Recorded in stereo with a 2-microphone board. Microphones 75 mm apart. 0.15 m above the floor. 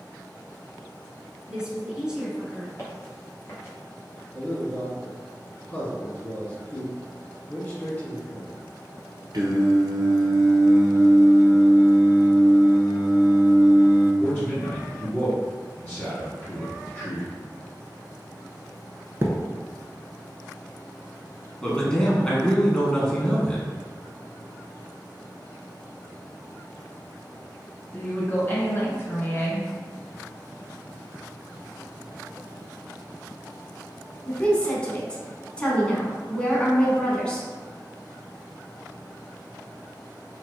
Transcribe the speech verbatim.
This was the easier for her. A little got puzzled as well as he went straight to the point. Towards midnight, he woke and sat up to look at the tree. But Madame, I really know nothing of him. You would go any length for me, eh? The prince said to it, "Tell me now, where are my brothers?"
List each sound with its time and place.
1.5 s a woman speaking: 10° right (ahead or behind), 1.4 m
2.8 s footsteps: 30° left (ahead or behind), 1.9 m
4.3 s a man speaking: 20° left (ahead or behind), 1.2 m
9.3 s singing: 65° right (ahead or behind), 1.0 m
14.2 s a man speaking: 15° left (ahead or behind), 1.4 m
19.2 s a thud: 40° right (ahead or behind), 0.6 m
21.6 s a man speaking: 10° left (ahead or behind), 1.2 m
27.9 s a woman speaking: 30° left (ahead or behind), 1.5 m
34.3 s a woman speaking: 15° left (ahead or behind), 1.0 m